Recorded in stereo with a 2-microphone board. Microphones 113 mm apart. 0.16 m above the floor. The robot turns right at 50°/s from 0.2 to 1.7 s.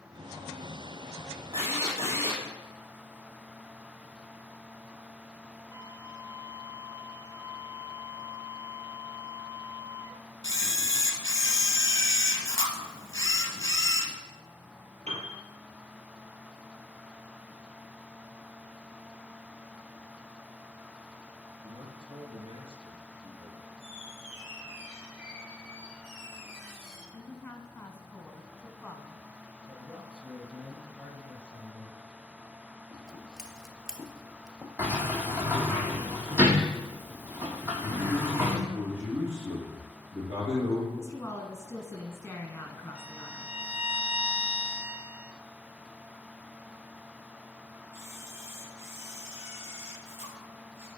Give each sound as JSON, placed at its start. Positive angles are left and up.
{"t": 1.5, "sound": "a drill", "side_deg": -30, "distance_m": 3.0}
{"t": 5.7, "sound": "a flute", "side_deg": -30, "distance_m": 0.6}
{"t": 10.4, "sound": "a camera shutter", "side_deg": 30, "distance_m": 1.4}
{"t": 15.1, "sound": "a piano", "side_deg": -70, "distance_m": 2.0}
{"t": 21.6, "sound": "a man speaking", "side_deg": -60, "distance_m": 2.5}
{"t": 23.8, "sound": "a squeak", "side_deg": 0, "distance_m": 3.0}
{"t": 27.1, "sound": "a woman speaking", "side_deg": 15, "distance_m": 1.1}
{"t": 29.7, "sound": "a man speaking", "side_deg": 10, "distance_m": 2.0}
{"t": 32.9, "sound": "scissors", "side_deg": -5, "distance_m": 1.4}
{"t": 34.8, "sound": "a sliding door", "side_deg": -15, "distance_m": 1.5}
{"t": 37.8, "sound": "a man speaking", "side_deg": -25, "distance_m": 3.5}
{"t": 40.9, "sound": "a woman speaking", "side_deg": 25, "distance_m": 1.6}
{"t": 43.0, "sound": "a violin", "side_deg": -10, "distance_m": 1.1}
{"t": 47.9, "sound": "a camera shutter", "side_deg": -25, "distance_m": 1.9}